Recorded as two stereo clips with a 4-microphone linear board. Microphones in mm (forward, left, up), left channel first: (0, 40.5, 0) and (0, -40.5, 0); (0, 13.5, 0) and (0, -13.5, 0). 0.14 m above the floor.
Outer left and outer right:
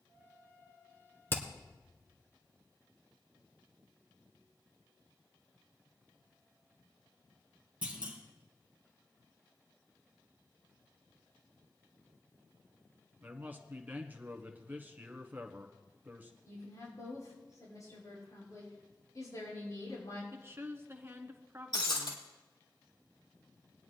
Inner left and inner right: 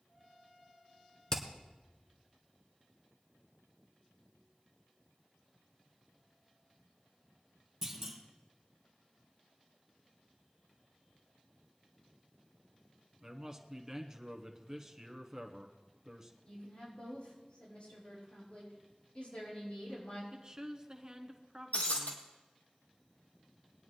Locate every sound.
1.3 s hammering: 30° left (ahead or behind), 1.3 m
7.8 s a clunk: 15° right (ahead or behind), 2.5 m
13.2 s a man speaking: 25° right (ahead or behind), 1.2 m
16.4 s a woman speaking: 45° left (ahead or behind), 6 m
20.3 s a woman speaking: 30° right (ahead or behind), 1.3 m
21.7 s breaking glass: 70° left (ahead or behind), 2.5 m